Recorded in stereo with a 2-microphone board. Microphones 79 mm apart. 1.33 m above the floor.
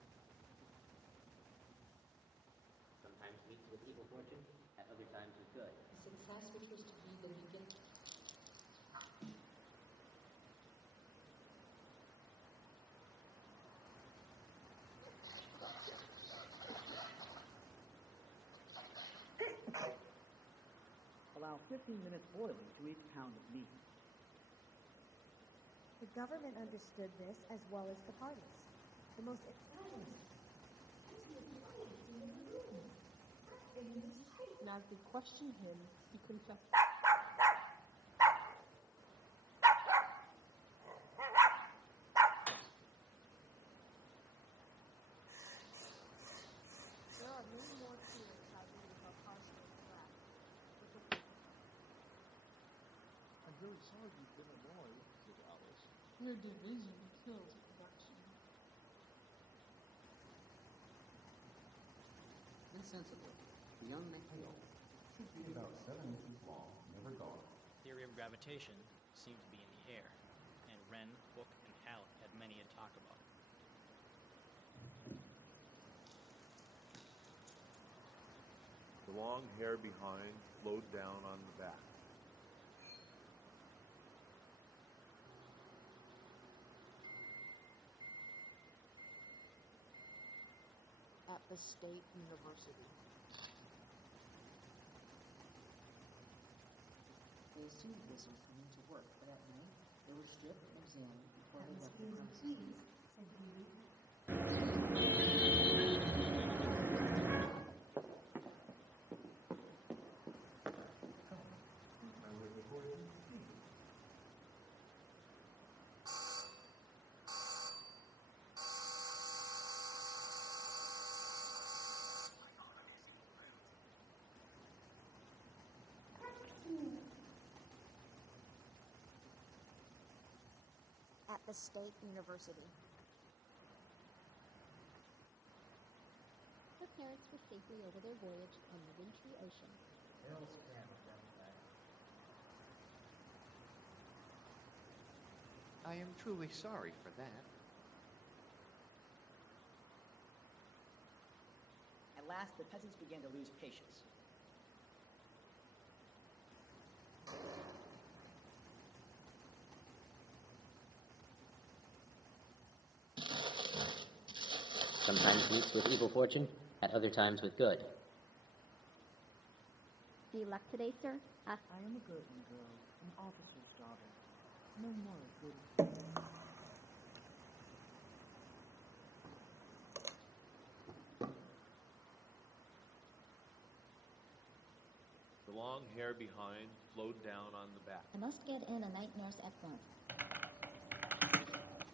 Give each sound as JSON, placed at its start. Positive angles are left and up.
{"t": 3.0, "sound": "a man speaking", "side_deg": -25, "distance_m": 5.0}
{"t": 5.9, "sound": "a woman speaking", "side_deg": 85, "distance_m": 5.5}
{"t": 7.7, "sound": "a rattle", "side_deg": -70, "distance_m": 2.5}
{"t": 9.2, "sound": "a snare drum", "side_deg": 10, "distance_m": 1.0}
{"t": 15.0, "sound": "a squeak", "side_deg": 50, "distance_m": 3.0}
{"t": 19.4, "sound": "a sneeze", "side_deg": -45, "distance_m": 2.0}
{"t": 21.4, "sound": "a man speaking", "side_deg": -20, "distance_m": 1.9}
{"t": 26.0, "sound": "a woman speaking", "side_deg": 40, "distance_m": 1.5}
{"t": 29.6, "sound": "a woman speaking", "side_deg": -35, "distance_m": 8.0}
{"t": 34.6, "sound": "a woman speaking", "side_deg": -65, "distance_m": 1.8}
{"t": 36.7, "sound": "a dog barking", "side_deg": -40, "distance_m": 1.3}
{"t": 42.5, "sound": "a thud", "side_deg": 15, "distance_m": 1.2}
{"t": 45.3, "sound": "writing", "side_deg": -35, "distance_m": 7.5}
{"t": 47.2, "sound": "a woman speaking", "side_deg": 55, "distance_m": 1.9}
{"t": 51.1, "sound": "a cupboard door", "side_deg": 10, "distance_m": 0.5}
{"t": 53.4, "sound": "a man speaking", "side_deg": 75, "distance_m": 1.8}
{"t": 56.2, "sound": "a woman speaking", "side_deg": 75, "distance_m": 2.5}
{"t": 62.7, "sound": "a man speaking", "side_deg": -60, "distance_m": 2.5}
{"t": 64.3, "sound": "a man speaking", "side_deg": -45, "distance_m": 6.5}
{"t": 67.8, "sound": "a man speaking", "side_deg": -5, "distance_m": 1.2}
{"t": 74.7, "sound": "running footsteps", "side_deg": 30, "distance_m": 2.5}
{"t": 79.1, "sound": "a man speaking", "side_deg": -40, "distance_m": 1.1}
{"t": 82.8, "sound": "cutlery clinking", "side_deg": 35, "distance_m": 6.0}
{"t": 85.2, "sound": "a microwave", "side_deg": -75, "distance_m": 4.0}
{"t": 91.3, "sound": "a woman speaking", "side_deg": 75, "distance_m": 0.9}
{"t": 93.3, "sound": "a camera shutter", "side_deg": -65, "distance_m": 5.0}
{"t": 97.5, "sound": "a man speaking", "side_deg": -60, "distance_m": 3.5}
{"t": 101.6, "sound": "a woman speaking", "side_deg": -35, "distance_m": 8.0}
{"t": 104.3, "sound": "a car horn", "side_deg": -20, "distance_m": 8.0}
{"t": 107.6, "sound": "running footsteps", "side_deg": -25, "distance_m": 9.0}
{"t": 111.3, "sound": "a man speaking", "side_deg": -40, "distance_m": 8.5}
{"t": 116.0, "sound": "a doorbell", "side_deg": -55, "distance_m": 2.5}
{"t": 122.4, "sound": "whispering", "side_deg": 50, "distance_m": 1.9}
{"t": 126.1, "sound": "a child speaking", "side_deg": 25, "distance_m": 5.0}
{"t": 131.3, "sound": "a woman speaking", "side_deg": -50, "distance_m": 0.6}
{"t": 136.8, "sound": "a woman speaking", "side_deg": -85, "distance_m": 0.7}
{"t": 140.2, "sound": "a man speaking", "side_deg": -50, "distance_m": 6.5}
{"t": 145.8, "sound": "a man speaking", "side_deg": 0, "distance_m": 1.6}
{"t": 152.2, "sound": "a man speaking", "side_deg": 0, "distance_m": 2.0}
{"t": 157.2, "sound": "a door slam", "side_deg": -50, "distance_m": 5.0}
{"t": 163.2, "sound": "crumpling", "side_deg": -80, "distance_m": 1.6}
{"t": 165.1, "sound": "a man speaking", "side_deg": 70, "distance_m": 1.3}
{"t": 170.3, "sound": "a woman speaking", "side_deg": -10, "distance_m": 0.6}
{"t": 171.7, "sound": "a woman speaking", "side_deg": 30, "distance_m": 1.6}
{"t": 175.8, "sound": "dripping", "side_deg": -35, "distance_m": 0.8}
{"t": 179.2, "sound": "a drawer", "side_deg": -55, "distance_m": 1.5}
{"t": 185.5, "sound": "a man speaking", "side_deg": 10, "distance_m": 1.6}
{"t": 188.1, "sound": "a woman speaking", "side_deg": -75, "distance_m": 1.9}
{"t": 190.1, "sound": "typing on a keyboard", "side_deg": -20, "distance_m": 1.2}